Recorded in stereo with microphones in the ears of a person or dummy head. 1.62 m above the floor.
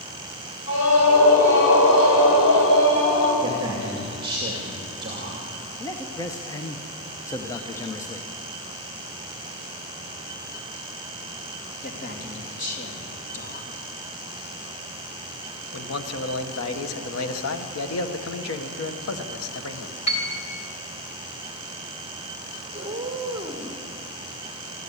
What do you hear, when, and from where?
0.7 s a scream: 70° left (ahead or behind), 5.5 m; by 3.3 s 80° left, 6.5 m
3.4 s a man speaking: 25° right (ahead or behind), 2.5 m
5.8 s a man speaking: 20° left (ahead or behind), 1.0 m
11.8 s a man speaking: 45° left (ahead or behind), 3 m
15.7 s a man speaking: 85° left, 1.6 m
20.1 s a piano: 35° left (ahead or behind), 3 m
22.7 s a cat meowing: 15° right (ahead or behind), 2.5 m